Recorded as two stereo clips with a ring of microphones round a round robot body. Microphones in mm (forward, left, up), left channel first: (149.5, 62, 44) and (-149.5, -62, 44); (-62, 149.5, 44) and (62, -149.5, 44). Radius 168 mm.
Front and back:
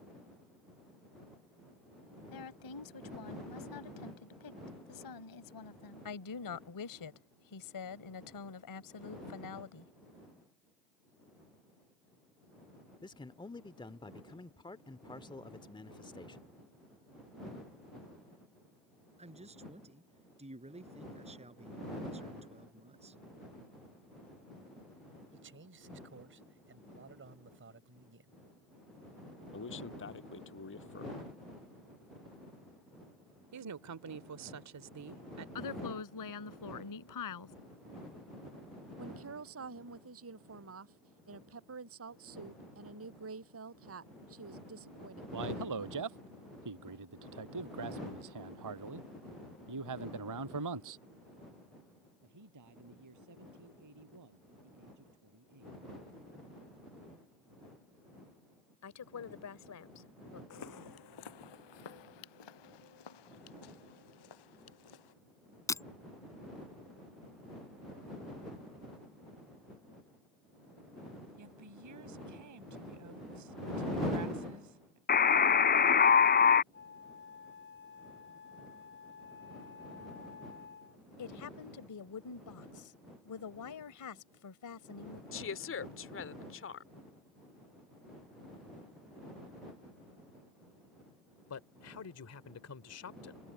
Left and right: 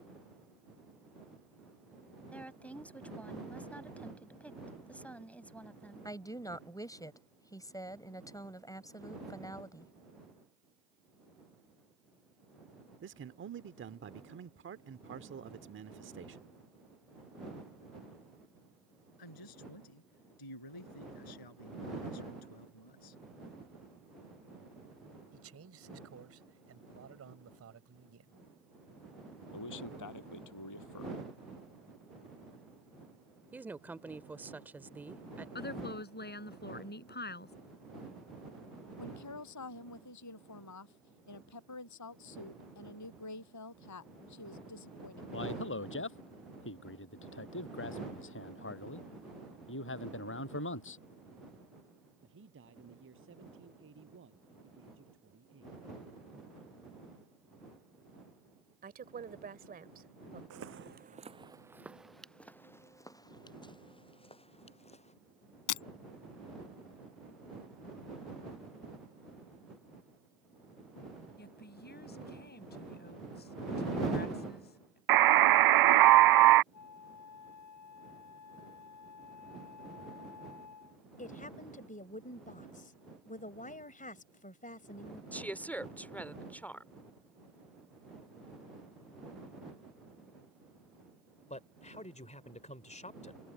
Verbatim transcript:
There are things which one must not attempt to depict. The sun is one of them. I do not wish it, he said in a tone of absolute finality. This can only be done by becoming part and parcel of its manifestation. I'm just twenty. Do you really think I shall be in for twelve months? He changed his course and plodded on methodically again. I wish emphatically to reaffirm. He's no company for such as thee. Other clothes lay on the floor in neat piles. When Carol saw him with his uniform off, in a pepper and salt suit and a new gray felt hat, she was disappointed. Why, hello, Jeff, he greeted the detective, grasping his hand heartily. You haven't been around for months. He died in the year seventeen eighty-one at the age of twenty-eight. I took one of the brass lamps. A wooden box with a wire hasp for fastening. She asserts rather than charm. But how did you happen to come to Shopton?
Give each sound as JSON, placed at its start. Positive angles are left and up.
{"t": 2.3, "sound": "a woman speaking", "azimuth_deg": 25}
{"t": 6.0, "sound": "a woman speaking", "azimuth_deg": 35}
{"t": 13.0, "sound": "a man speaking", "azimuth_deg": -45}
{"t": 19.2, "sound": "a man speaking", "azimuth_deg": 130}
{"t": 25.3, "sound": "a man speaking", "azimuth_deg": -110}
{"t": 29.5, "sound": "a man speaking", "azimuth_deg": 75}
{"t": 33.5, "sound": "a woman speaking", "azimuth_deg": -150}
{"t": 35.5, "sound": "a woman speaking", "azimuth_deg": 50}
{"t": 39.0, "sound": "a woman speaking", "azimuth_deg": 150}
{"t": 45.3, "sound": "a man speaking", "azimuth_deg": 170}
{"t": 52.2, "sound": "a man speaking", "azimuth_deg": -120}
{"t": 58.8, "sound": "a woman speaking", "azimuth_deg": -5}
{"t": 60.5, "sound": "footsteps", "azimuth_deg": -25}
{"t": 65.7, "sound": "breaking glass", "azimuth_deg": 105}
{"t": 71.4, "sound": "a woman speaking", "azimuth_deg": 170}
{"t": 75.1, "sound": "a buzzer", "azimuth_deg": -40}
{"t": 76.7, "sound": "a flute", "azimuth_deg": 75}
{"t": 81.2, "sound": "a woman speaking", "azimuth_deg": 50}
{"t": 85.3, "sound": "a woman speaking", "azimuth_deg": 30}
{"t": 91.5, "sound": "a man speaking", "azimuth_deg": 50}